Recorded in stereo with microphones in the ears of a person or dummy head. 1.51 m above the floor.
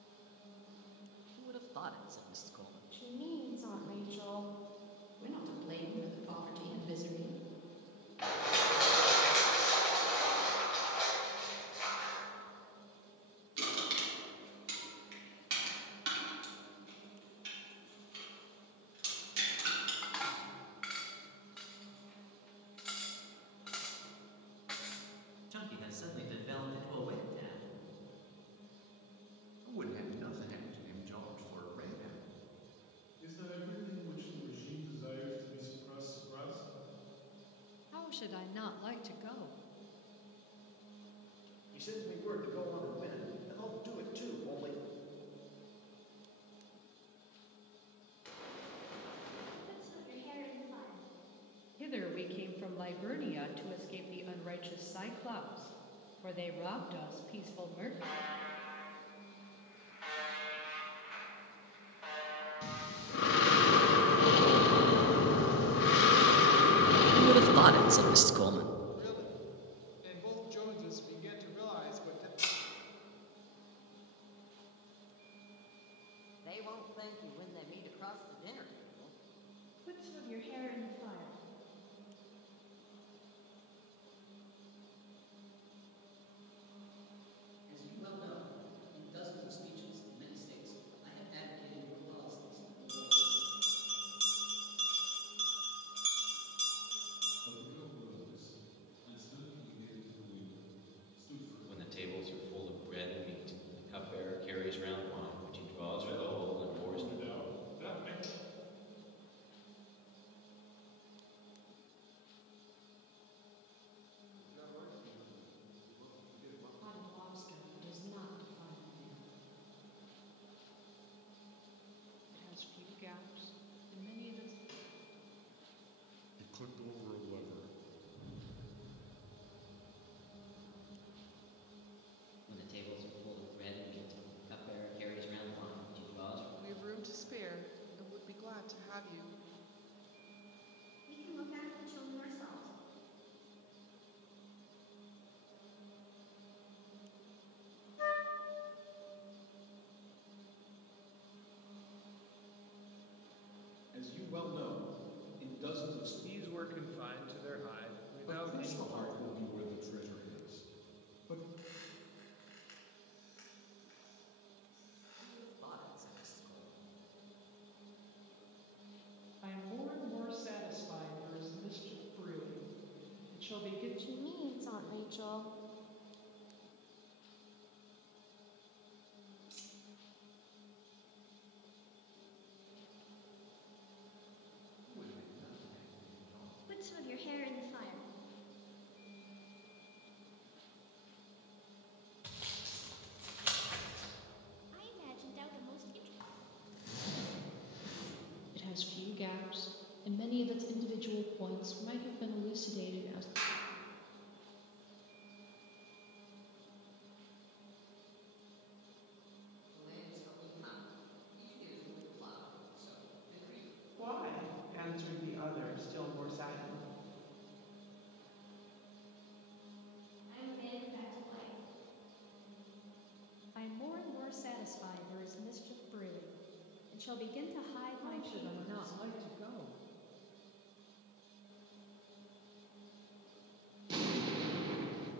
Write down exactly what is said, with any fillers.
"Who would have thought it?" said Missus Coleman. "She means, Aunt Rachel, we're not to blame for the poverty and misery." Chunky had suddenly developed into a red-tab. "I wouldn't have nothing happen to him, George, for a red-tab." "Is there everything which the regime desires to be suppressed suppressed?" "How should I not like to go?" "He sends me word to go on and win it, and I'll do it too, only—" "Put some of your hair in fun." "Hither we came from Liburnia to escape the unrighteous Cyclops, for they robbed us, peaceful merchants." "Who would have thought it?" said Missus Coleman. "Really?" And both Joneses began to realize what did. "They won't thank you when they meet across the dinner table." "Put some of your hair in the fire." As you well know, in dozens of speeches in many states, I have advocated your policies for a grill rose, and Snooky began to bewilder. Stood for when the tables are full of bread and meat, and the cupbearer carries round wine, which he draws from the bowl and pours. No doubt. That makes. You've got a right to be hungry. We mustn't forget what. Hot lobster does not define a man. It has few gaps, and many of its. He clicked over a lever. When the tables are full of bread and meat, and the cupbearer carries round wine, which he draws. We have room to spare, and would be glad to have you. We can look after the children ourselves. As you well know, in dozens of. These were confined to their hive without. Of course, the hive will be where the treasure is. But. "Who would have thought it?" said Missus Coleman. "I am more and more satisfied there is mischief brewing. It shall begin." "She means, Aunt Rachel." "I wouldn't have nothing happen to him, George." "Put some of your hair in the fire." "I imagined out a most interesting." It has few gaps, and many of its individual points might have been elucidated as. "The land is growing hot. Each year is more to plow, sow, and reap." "Why?" answered the other, still more saddened. "I am a man in fact of life." "I am more and more satisfied there is mischief brewing, and shall begin to hide How my papers." Should I not like to go?"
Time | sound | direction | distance
1.4 | a man speaking | 65° right (ahead or behind) | 0.7 m
2.9 | a woman speaking | 5° left (ahead or behind) | 1.0 m
5.2 | a woman speaking | 40° right (ahead or behind) | 3 m
8.2 | crushing | 5° left (ahead or behind) | 3.5 m
13.6 | crushing | 60° right (ahead or behind) | 3.5 m
20.0 | dishes clattering | centre (ahead or behind) | 1.0 m
25.5 | a man speaking | 80° right | 1.6 m
29.6 | a man speaking | 65° right (ahead or behind) | 1.4 m
33.2 | a man speaking | 15° left (ahead or behind) | 3 m
37.9 | a woman speaking | 75° left (ahead or behind) | 0.6 m
41.7 | a man speaking | 20° left (ahead or behind) | 1.9 m
48.2 | a pop | 5° left (ahead or behind) | 3 m
49.7 | a woman speaking | 5° right (ahead or behind) | 3.5 m
51.8 | a woman speaking | 15° left (ahead or behind) | 1.2 m
58.0 | a buzzer | 5° right (ahead or behind) | 3 m
62.6 | breathing | 60° left (ahead or behind) | 0.9 m
67.2 | a man speaking | 50° right (ahead or behind) | 0.5 m
68.9 | a woman speaking | 85° left | 1.1 m
72.4 | a thud | 15° left (ahead or behind) | 2.0 m
76.4 | a woman speaking | 20° left (ahead or behind) | 0.7 m
79.8 | a woman speaking | 5° left (ahead or behind) | 1.1 m
87.7 | a man speaking | 55° right (ahead or behind) | 3.5 m
92.9 | a bell | 35° right (ahead or behind) | 1.6 m
97.4 | a man speaking | 20° left (ahead or behind) | 1.9 m
101.7 | a man speaking | 5° left (ahead or behind) | 2.5 m
106.0 | a man speaking | 10° left (ahead or behind) | 3 m
108.2 | a cowbell | 55° left (ahead or behind) | 1.3 m
114.4 | a man speaking | 55° right (ahead or behind) | 1.1 m
116.8 | a woman speaking | 15° right (ahead or behind) | 1.5 m
122.3 | a woman speaking | 10° right (ahead or behind) | 1.1 m
124.7 | a snare drum | 30° left (ahead or behind) | 2.5 m
126.4 | a man speaking | 75° right (ahead or behind) | 0.8 m
128.0 | an explosion | 60° right (ahead or behind) | 2.5 m
132.5 | a man speaking | 50° left (ahead or behind) | 1.0 m
136.6 | a woman speaking | 15° right (ahead or behind) | 0.7 m
141.1 | a woman speaking | 5° left (ahead or behind) | 3.5 m
148.0 | a flute | 60° left (ahead or behind) | 0.9 m
153.9 | a man speaking | 10° right (ahead or behind) | 2 m
156.2 | a man speaking | 5° right (ahead or behind) | 0.9 m
158.3 | a man speaking | 60° left (ahead or behind) | 0.9 m
161.6 | a squeak | 10° left (ahead or behind) | 2.5 m
165.2 | a man speaking | 55° right (ahead or behind) | 1.4 m
169.4 | a woman speaking | centre (ahead or behind) | 1.6 m
174.0 | a woman speaking | 20° left (ahead or behind) | 0.6 m
179.5 | a dropped coin | 45° right (ahead or behind) | 2.0 m
184.8 | a man speaking | 20° right (ahead or behind) | 1.5 m
186.7 | a woman speaking | 55° left (ahead or behind) | 1.0 m
192.2 | sawing | 10° right (ahead or behind) | 1.3 m
194.7 | a woman speaking | 35° right (ahead or behind) | 0.7 m
196.2 | a zipper | 50° left (ahead or behind) | 1.8 m
198.6 | a woman speaking | 25° left (ahead or behind) | 0.6 m
203.3 | a clap | 70° right (ahead or behind) | 1.8 m
209.7 | a man speaking | 85° right | 2 m
214.0 | a woman speaking | 25° right (ahead or behind) | 1.9 m
220.3 | a woman speaking | 80° right | 3 m
223.6 | a woman speaking | 40° left (ahead or behind) | 0.6 m
228.0 | a woman speaking | 20° right (ahead or behind) | 0.7 m
233.9 | an explosion | 20° right (ahead or behind) | 1.0 m